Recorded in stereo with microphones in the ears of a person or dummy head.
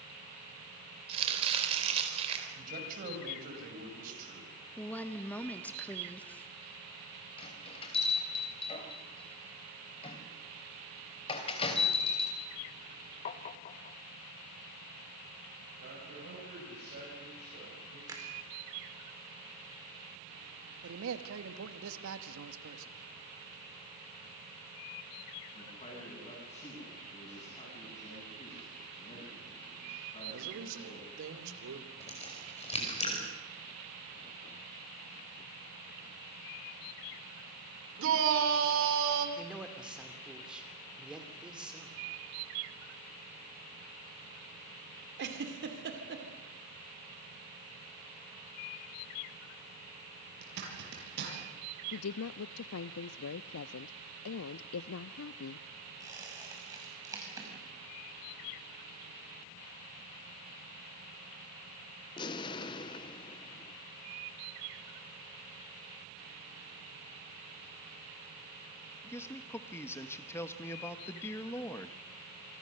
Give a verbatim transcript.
Conjecture of Major Hayward was true. One moment, please. But he may have carried important dispatches on his person. As a result, things were... Gong! I know it must sound foolish, and yet it is so. He did not look to find things very pleasant, and, if not happy, She gives me cookies and she tells me about the dear Lord.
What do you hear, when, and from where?
1.1 s chopping: 35° right (ahead or behind), 3.5 m
2.6 s a man speaking: 45° right (ahead or behind), 5.5 m
4.8 s a woman speaking: 10° left (ahead or behind), 1.4 m
7.4 s a bell: 30° left (ahead or behind), 3 m
13.2 s tapping: 40° left (ahead or behind), 1.0 m
15.8 s a man speaking: 55° right (ahead or behind), 7.5 m
18.1 s a finger snap: 15° right (ahead or behind), 4 m
20.8 s a man speaking: 70° right (ahead or behind), 1.7 m
25.5 s a man speaking: 35° left (ahead or behind), 8.5 m
30.3 s a man speaking: 70° right (ahead or behind), 3 m
32.0 s a crack: 35° left (ahead or behind), 5 m
38.0 s a shout: 75° right (ahead or behind), 3.5 m
39.4 s a man speaking: 5° right (ahead or behind), 2.5 m
45.2 s a giggle: 60° right (ahead or behind), 2.5 m
50.4 s a zipper: 60° right (ahead or behind), 6.5 m
51.9 s a woman speaking: 80° left, 0.5 m
56.0 s a squeak: 15° right (ahead or behind), 5.5 m
62.2 s an explosion: 25° left (ahead or behind), 0.7 m
69.0 s a man speaking: 15° left (ahead or behind), 1.3 m